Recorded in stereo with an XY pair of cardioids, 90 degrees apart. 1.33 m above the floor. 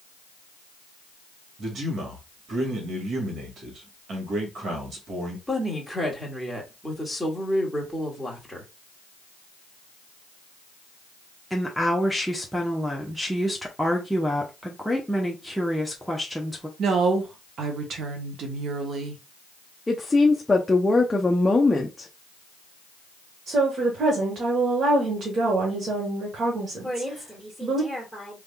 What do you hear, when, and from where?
1.6 s a man speaking: 65° right, 2.0 m
5.5 s a woman speaking: straight ahead, 1.8 m
11.5 s a woman speaking: 5° right, 0.9 m
16.8 s a woman speaking: 65° right, 1.0 m
19.9 s a woman speaking: 15° left, 0.7 m
23.5 s a woman speaking: 65° right, 1.3 m
26.8 s a woman speaking: straight ahead, 1.8 m